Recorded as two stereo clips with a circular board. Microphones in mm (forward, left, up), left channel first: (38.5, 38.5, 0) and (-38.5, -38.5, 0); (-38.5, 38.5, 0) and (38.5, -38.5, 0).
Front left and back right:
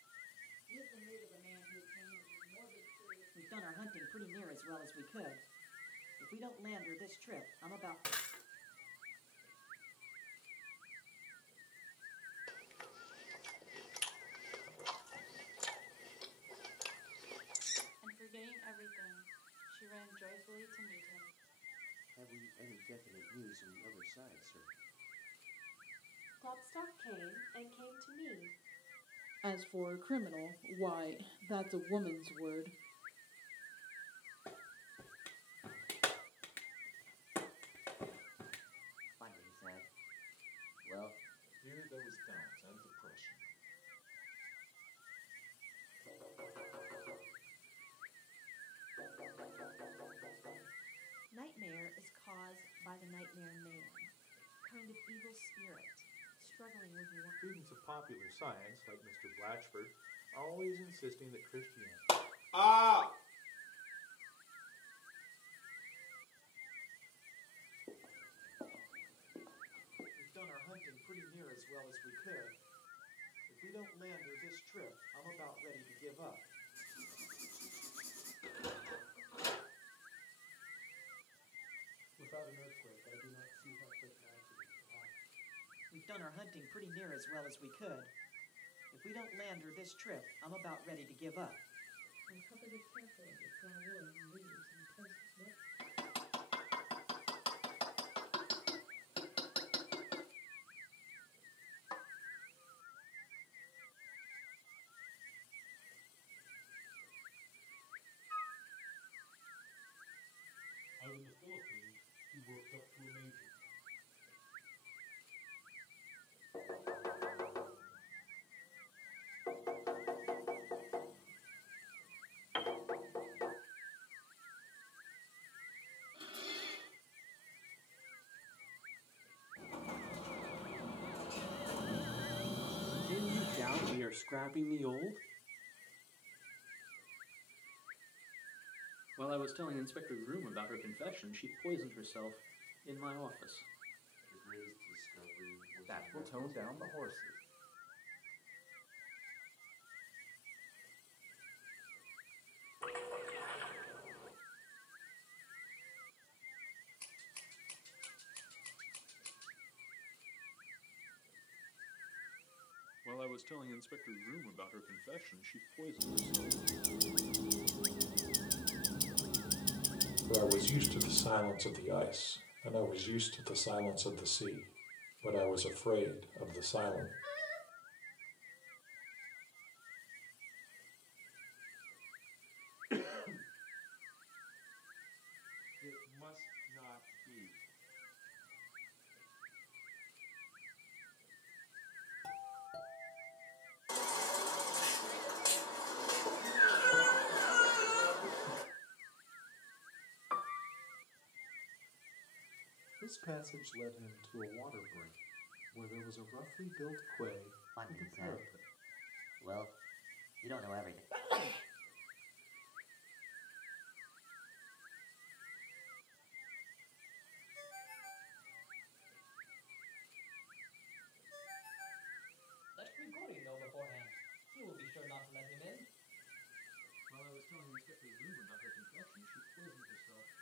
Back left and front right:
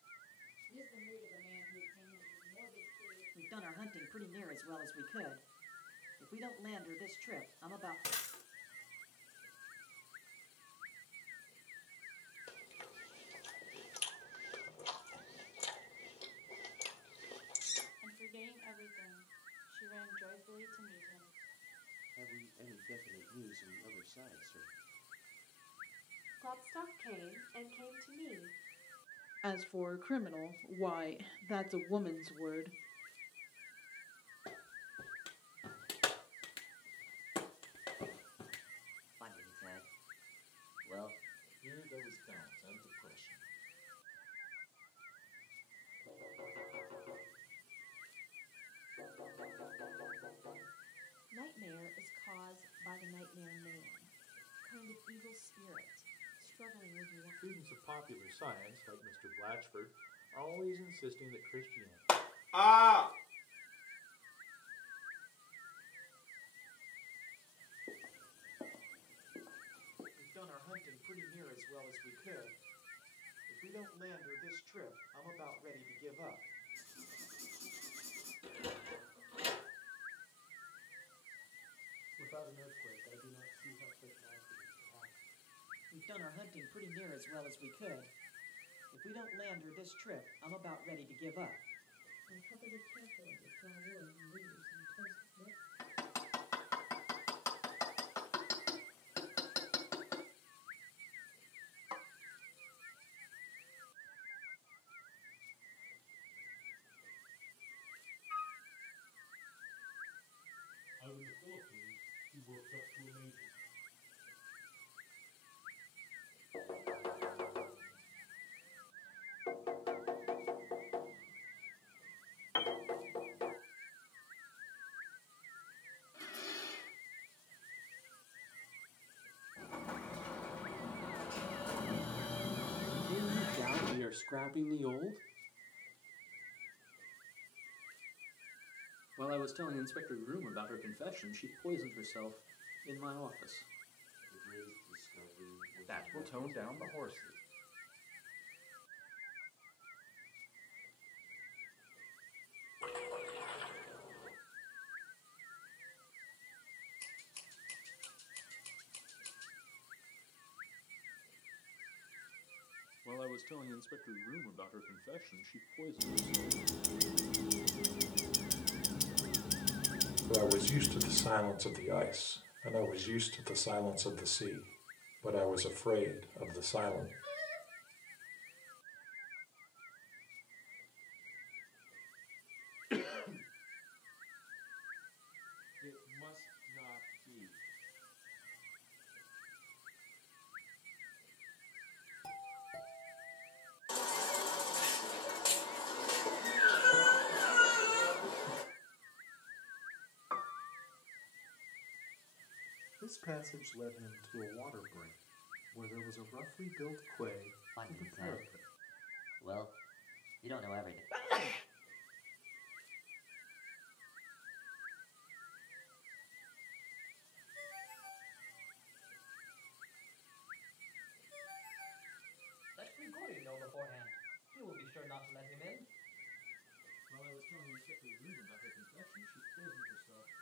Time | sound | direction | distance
0.7 | a woman speaking | 50° right | 5.5 m
3.4 | a man speaking | 90° right | 1.0 m
8.0 | breaking glass | 125° left | 1.2 m
12.5 | chewing | 130° left | 1.5 m
18.0 | a woman speaking | 40° right | 1.9 m
22.2 | a man speaking | 85° right | 0.9 m
26.4 | a woman speaking | 25° left | 2.0 m
29.4 | a woman speaking | 125° right | 0.6 m
34.5 | a clap | 110° left | 1.5 m
39.2 | a man speaking | 30° left | 1.2 m
41.6 | a man speaking | 95° left | 1.9 m
46.0 | knocking | 55° right | 6.5 m
51.3 | a woman speaking | 35° right | 1.1 m
57.4 | a man speaking | 80° right | 1.1 m
62.1 | a scream | 55° left | 3 m
67.9 | footsteps | 100° right | 0.8 m
70.2 | a man speaking | straight ahead | 1.9 m
76.8 | writing | 25° right | 5 m
78.4 | a sliding door | 15° right | 4 m
82.2 | a man speaking | 85° left | 3 m
85.9 | a man speaking | 45° right | 1.1 m
92.3 | a woman speaking | 65° right | 3 m
95.8 | hammering | 75° left | 2 m
101.9 | a snare drum | 5° right | 0.9 m
108.3 | a flute | 10° left | 0.6 m
111.0 | a man speaking | 40° right | 4 m
116.5 | knocking | 105° left | 1.0 m
122.5 | a piano | 115° left | 0.9 m
126.1 | dishes clattering | 170° right | 0.9 m
129.6 | an explosion | 60° left | 3 m
132.9 | a man speaking | 70° right | 0.9 m
139.2 | a man speaking | 70° right | 1.1 m
144.3 | a man speaking | 35° right | 6 m
145.9 | a man speaking | 120° right | 1.0 m
152.8 | a splash | 115° left | 2 m
157.0 | scissors | 30° right | 5 m
163.1 | a man speaking | 130° left | 0.6 m
166.0 | ticking | 125° right | 0.8 m
170.3 | a man speaking | 20° left | 2 m
177.2 | singing | 55° right | 7 m
182.9 | a cough | 145° right | 1.1 m
185.8 | a woman speaking | 55° right | 4.5 m
192.2 | a doorbell | 125° left | 2 m
193.9 | a baby crying | 100° left | 1.8 m
200.3 | a piano | 55° right | 1.1 m
203.0 | a man speaking | 75° left | 1.7 m
207.8 | a man speaking | 170° left | 1.1 m
211.1 | a sneeze | 140° right | 0.7 m
217.6 | a ringtone | 75° right | 2 m
222.8 | a man speaking | 60° left | 3.5 m
227.1 | a man speaking | 50° right | 7 m